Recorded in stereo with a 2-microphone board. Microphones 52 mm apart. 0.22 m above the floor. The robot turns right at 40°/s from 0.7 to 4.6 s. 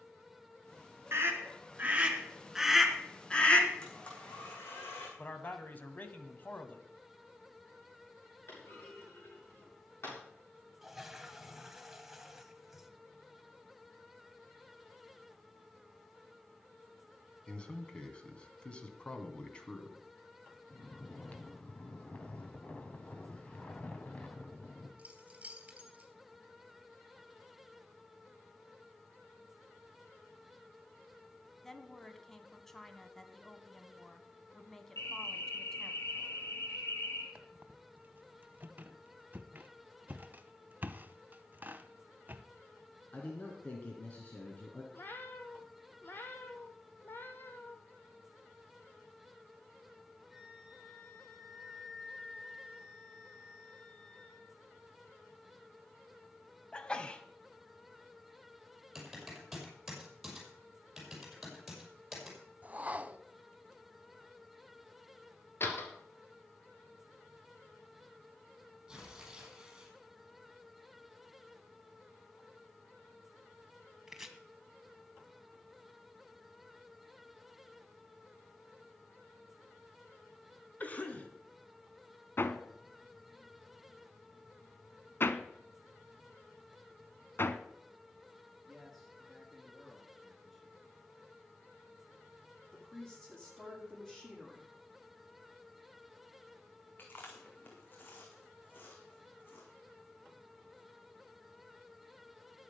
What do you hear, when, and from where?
1.1 s a scream: 55° right (ahead or behind), 3 m; by 3.7 s 30° left (ahead or behind), 3 m
3.8 s a blender: 15° left, 5.5 m; by 5.1 s 50° left, 5.5 m
5.2 s a man speaking: 35° left (ahead or behind), 1.7 m
8.5 s a clunk: 50° left (ahead or behind), 7.5 m
10.8 s a toilet flushing: 5° right (ahead or behind), 1.4 m
17.5 s a man speaking: 20° left (ahead or behind), 2 m
20.7 s snoring: 25° left (ahead or behind), 1.8 m
25.0 s keys jangling: 25° right (ahead or behind), 3 m
31.6 s a woman speaking: 5° left (ahead or behind), 1.6 m
35.0 s an alarm: 60° left (ahead or behind), 7 m
37.4 s a squeak: 35° right (ahead or behind), 0.8 m
43.1 s a man speaking: 30° left (ahead or behind), 2.5 m
44.9 s a cat meowing: 40° left (ahead or behind), 1.4 m
50.3 s a flute: 10° right (ahead or behind), 9 m
56.7 s a sneeze: 20° left (ahead or behind), 1.3 m
59.0 s typing on a keyboard: 5° right (ahead or behind), 5.5 m
62.6 s a whoosh: 30° right (ahead or behind), 0.6 m
65.6 s a door slam: 50° left (ahead or behind), 2.5 m
68.9 s tearing paper: 15° right (ahead or behind), 5.5 m
74.1 s chopping: 5° right (ahead or behind), 1.4 m
80.8 s a cough: 30° left (ahead or behind), 2.5 m
82.4 s hammering: 50° left (ahead or behind), 0.9 m
88.7 s a man speaking: centre (ahead or behind), 4 m
92.7 s a woman speaking: 10° left (ahead or behind), 7.5 m
97.0 s chewing: 40° left (ahead or behind), 2.5 m